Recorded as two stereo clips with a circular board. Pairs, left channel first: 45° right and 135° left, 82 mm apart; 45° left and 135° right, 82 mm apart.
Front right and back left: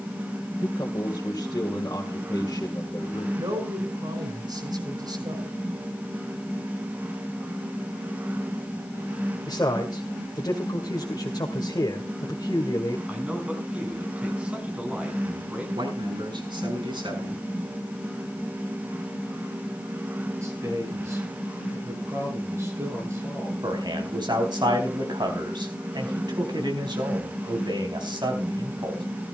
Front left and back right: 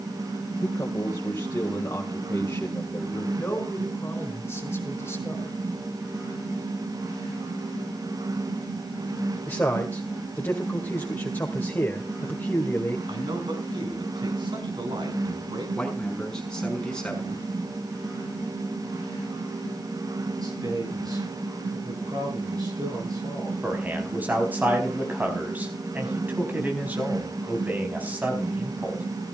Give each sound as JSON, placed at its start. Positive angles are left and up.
{"t": 0.6, "sound": "a man speaking", "azimuth_deg": -5, "distance_m": 2.5}
{"t": 3.4, "sound": "a man speaking", "azimuth_deg": 105, "distance_m": 5.0}
{"t": 9.5, "sound": "a man speaking", "azimuth_deg": -15, "distance_m": 2.0}
{"t": 13.1, "sound": "a man speaking", "azimuth_deg": -150, "distance_m": 4.5}
{"t": 15.8, "sound": "a man speaking", "azimuth_deg": 125, "distance_m": 5.5}
{"t": 20.4, "sound": "a man speaking", "azimuth_deg": -175, "distance_m": 8.0}
{"t": 23.6, "sound": "a man speaking", "azimuth_deg": 155, "distance_m": 4.5}